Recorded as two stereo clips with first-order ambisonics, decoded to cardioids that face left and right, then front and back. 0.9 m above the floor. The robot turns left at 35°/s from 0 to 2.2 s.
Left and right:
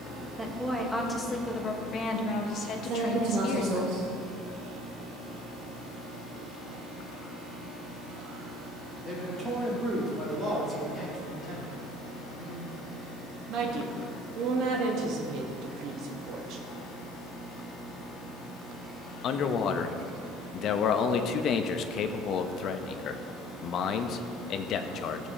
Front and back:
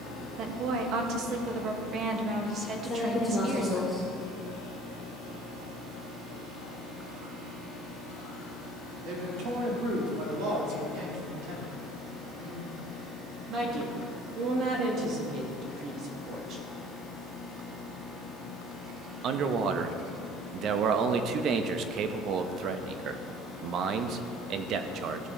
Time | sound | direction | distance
0.4 | a woman speaking | 170° right | 1.0 m
2.8 | a woman speaking | 90° right | 1.6 m
9.0 | a man speaking | 170° right | 3 m
13.5 | a woman speaking | 130° right | 1.1 m
19.2 | a man speaking | 135° left | 0.6 m